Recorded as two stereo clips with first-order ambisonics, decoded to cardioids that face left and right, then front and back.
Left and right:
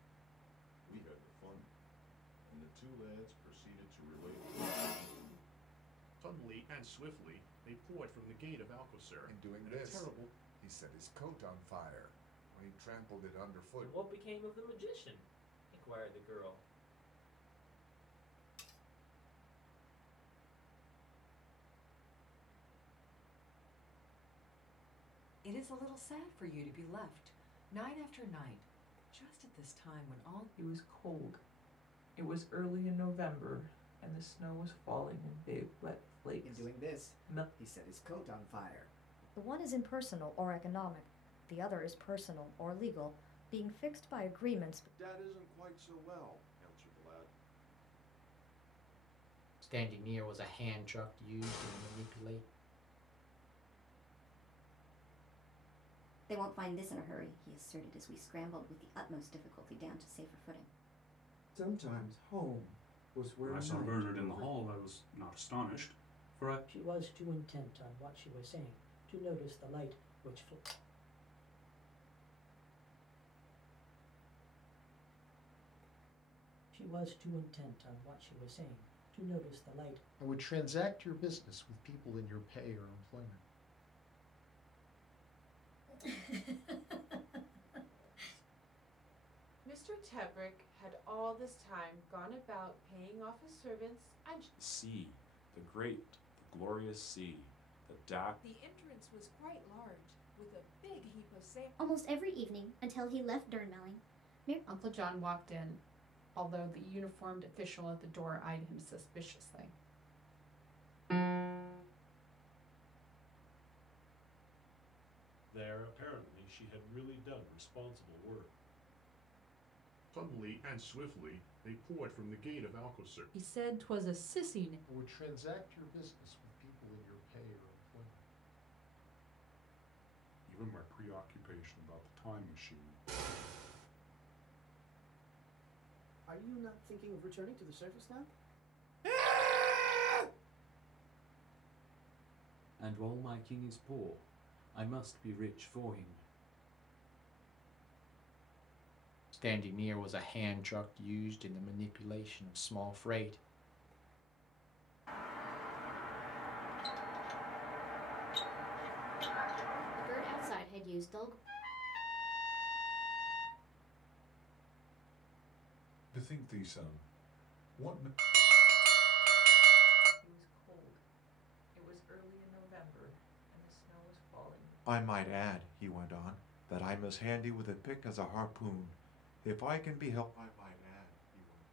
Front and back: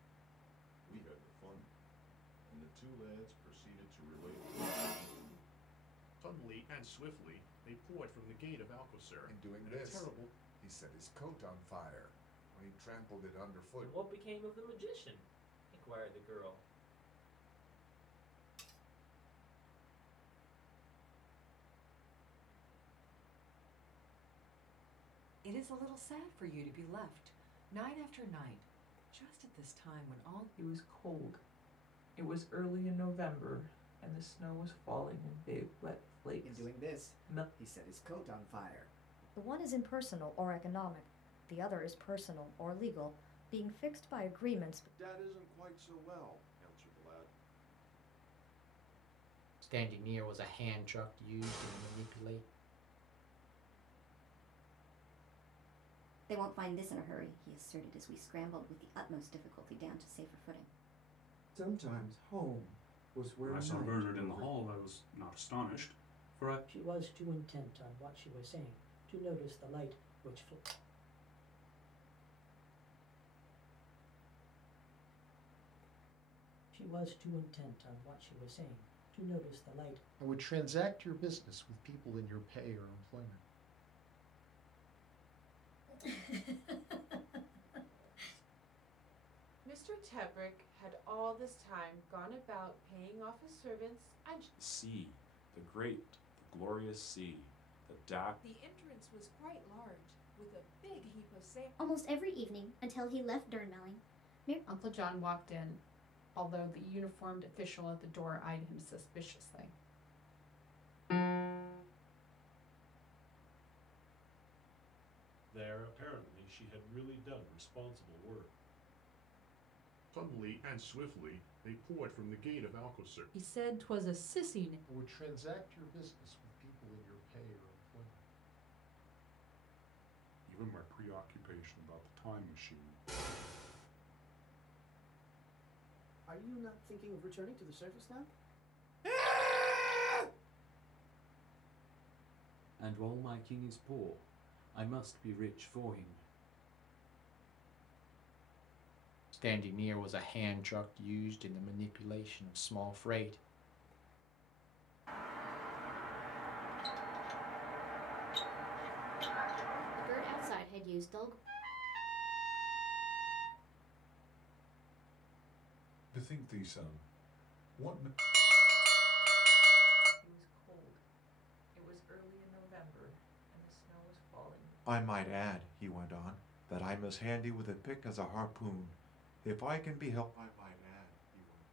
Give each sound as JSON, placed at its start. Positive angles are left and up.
{"t": 0.9, "sound": "a man speaking", "azimuth_deg": 95, "distance_m": 1.4}
{"t": 4.1, "sound": "a zipper", "azimuth_deg": 90, "distance_m": 1.4}
{"t": 6.2, "sound": "a man speaking", "azimuth_deg": -40, "distance_m": 0.5}
{"t": 9.3, "sound": "a man speaking", "azimuth_deg": -85, "distance_m": 0.8}
{"t": 13.8, "sound": "a man speaking", "azimuth_deg": 90, "distance_m": 1.2}
{"t": 18.6, "sound": "cutlery clinking", "azimuth_deg": 95, "distance_m": 1.5}
{"t": 25.4, "sound": "a woman speaking", "azimuth_deg": 160, "distance_m": 0.8}
{"t": 30.6, "sound": "a woman speaking", "azimuth_deg": 75, "distance_m": 1.2}
{"t": 36.4, "sound": "a man speaking", "azimuth_deg": 120, "distance_m": 0.6}
{"t": 39.4, "sound": "a woman speaking", "azimuth_deg": 45, "distance_m": 0.5}
{"t": 45.0, "sound": "a man speaking", "azimuth_deg": -140, "distance_m": 0.6}
{"t": 49.6, "sound": "a man speaking", "azimuth_deg": 175, "distance_m": 0.8}
{"t": 51.4, "sound": "an explosion", "azimuth_deg": 95, "distance_m": 0.5}
{"t": 56.3, "sound": "a woman speaking", "azimuth_deg": 175, "distance_m": 0.5}
{"t": 61.5, "sound": "a woman speaking", "azimuth_deg": 125, "distance_m": 1.1}
{"t": 63.4, "sound": "a man speaking", "azimuth_deg": 35, "distance_m": 0.8}
{"t": 66.7, "sound": "a man speaking", "azimuth_deg": 125, "distance_m": 1.6}
{"t": 70.7, "sound": "a camera shutter", "azimuth_deg": 160, "distance_m": 0.6}
{"t": 76.7, "sound": "a man speaking", "azimuth_deg": -20, "distance_m": 0.9}
{"t": 80.2, "sound": "a man speaking", "azimuth_deg": 140, "distance_m": 0.6}
{"t": 85.9, "sound": "a giggle", "azimuth_deg": 20, "distance_m": 1.4}
{"t": 89.7, "sound": "a woman speaking", "azimuth_deg": -165, "distance_m": 0.8}
{"t": 94.6, "sound": "a man speaking", "azimuth_deg": 45, "distance_m": 0.6}
{"t": 98.4, "sound": "a woman speaking", "azimuth_deg": 60, "distance_m": 0.7}
{"t": 101.8, "sound": "a woman speaking", "azimuth_deg": -65, "distance_m": 0.6}
{"t": 104.7, "sound": "a woman speaking", "azimuth_deg": -35, "distance_m": 0.8}
{"t": 111.1, "sound": "a piano", "azimuth_deg": -15, "distance_m": 0.7}
{"t": 115.5, "sound": "a man speaking", "azimuth_deg": 95, "distance_m": 1.2}
{"t": 120.1, "sound": "a man speaking", "azimuth_deg": -160, "distance_m": 0.6}
{"t": 123.3, "sound": "a woman speaking", "azimuth_deg": -135, "distance_m": 0.5}
{"t": 124.9, "sound": "a man speaking", "azimuth_deg": 95, "distance_m": 1.1}
{"t": 130.5, "sound": "a man speaking", "azimuth_deg": 165, "distance_m": 0.8}
{"t": 133.1, "sound": "an explosion", "azimuth_deg": -90, "distance_m": 0.7}
{"t": 136.3, "sound": "a man speaking", "azimuth_deg": -100, "distance_m": 0.8}
{"t": 139.0, "sound": "a scream", "azimuth_deg": -100, "distance_m": 0.6}
{"t": 142.8, "sound": "a man speaking", "azimuth_deg": -160, "distance_m": 0.6}
{"t": 149.3, "sound": "a man speaking", "azimuth_deg": 25, "distance_m": 0.5}
{"t": 155.1, "sound": "a doorbell", "azimuth_deg": 100, "distance_m": 0.9}
{"t": 160.0, "sound": "a woman speaking", "azimuth_deg": 170, "distance_m": 0.8}
{"t": 161.4, "sound": "a trumpet", "azimuth_deg": 125, "distance_m": 1.8}
{"t": 166.1, "sound": "a man speaking", "azimuth_deg": 30, "distance_m": 1.1}
{"t": 168.2, "sound": "an alarm", "azimuth_deg": -115, "distance_m": 0.5}
{"t": 170.2, "sound": "a woman speaking", "azimuth_deg": 105, "distance_m": 2.0}
{"t": 174.9, "sound": "a man speaking", "azimuth_deg": 70, "distance_m": 0.5}
{"t": 180.3, "sound": "a man speaking", "azimuth_deg": 165, "distance_m": 1.6}